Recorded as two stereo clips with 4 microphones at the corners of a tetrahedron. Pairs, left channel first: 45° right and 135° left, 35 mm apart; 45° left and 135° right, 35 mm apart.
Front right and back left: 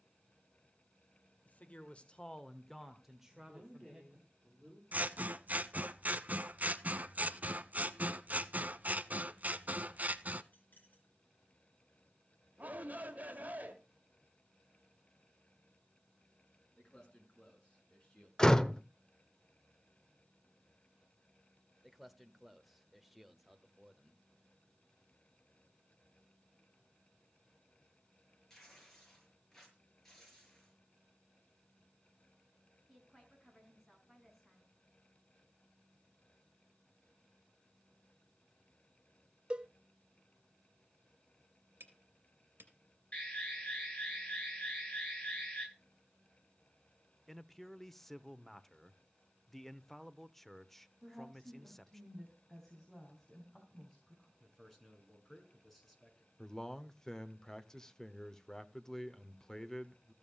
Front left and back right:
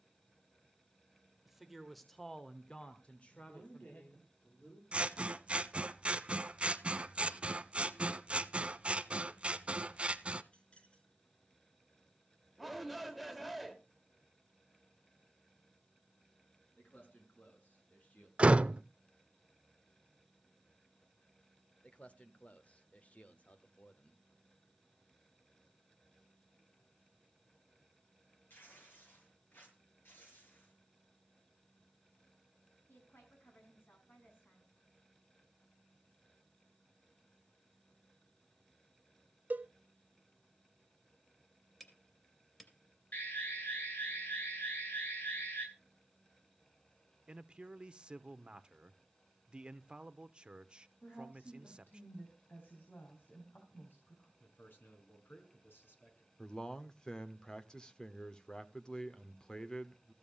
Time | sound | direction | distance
1.4 | a man speaking | 55° right | 1.8 m
3.3 | a woman speaking | 20° left | 9.5 m
4.9 | scissors | 170° left | 0.6 m
10.5 | keys jangling | 10° right | 4 m
12.6 | a shout | 135° left | 1.8 m
16.8 | a man speaking | 15° left | 5 m
18.4 | a door slam | 100° right | 0.6 m
21.8 | a man speaking | 45° left | 1.2 m
28.5 | tearing paper | 35° left | 5.5 m
32.9 | a woman speaking | 40° left | 4.5 m
39.5 | a cowbell | 165° right | 0.5 m
41.8 | hammering | 125° left | 2.5 m
43.1 | an alarm | 10° left | 9.5 m
47.3 | a man speaking | 115° right | 0.9 m
51.0 | a woman speaking | 35° left | 3.5 m
54.4 | a man speaking | 40° left | 4.5 m
56.4 | a man speaking | 5° left | 0.9 m